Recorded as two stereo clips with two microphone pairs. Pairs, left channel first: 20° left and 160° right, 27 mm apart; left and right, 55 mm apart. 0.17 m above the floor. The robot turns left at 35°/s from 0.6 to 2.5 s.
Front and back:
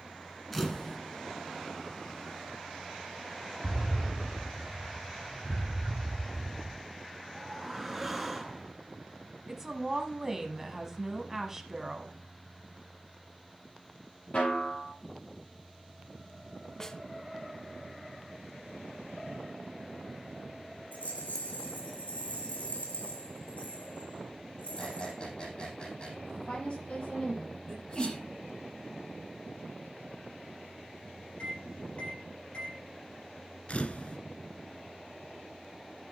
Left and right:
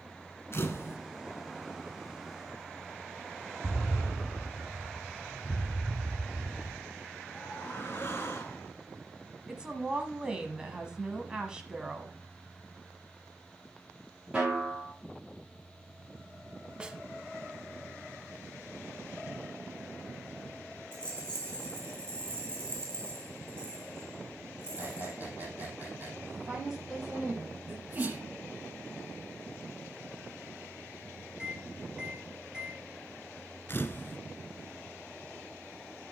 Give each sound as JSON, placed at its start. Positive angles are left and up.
{"t": 0.5, "sound": "a camera shutter", "azimuth_deg": 100, "distance_m": 1.3}
{"t": 3.6, "sound": "an explosion", "azimuth_deg": 25, "distance_m": 3.0}
{"t": 7.3, "sound": "a whoosh", "azimuth_deg": 120, "distance_m": 1.4}
{"t": 9.5, "sound": "a woman speaking", "azimuth_deg": -125, "distance_m": 1.4}
{"t": 14.3, "sound": "a snare drum", "azimuth_deg": -20, "distance_m": 3.5}
{"t": 16.8, "sound": "a snare drum", "azimuth_deg": -30, "distance_m": 0.7}
{"t": 20.9, "sound": "a rattle", "azimuth_deg": 15, "distance_m": 5.5}
{"t": 24.8, "sound": "a squeak", "azimuth_deg": -35, "distance_m": 5.5}
{"t": 26.2, "sound": "a woman speaking", "azimuth_deg": -10, "distance_m": 4.5}
{"t": 27.7, "sound": "a sneeze", "azimuth_deg": -35, "distance_m": 5.5}
{"t": 31.4, "sound": "a microwave", "azimuth_deg": -15, "distance_m": 4.5}
{"t": 33.7, "sound": "a camera shutter", "azimuth_deg": 50, "distance_m": 0.6}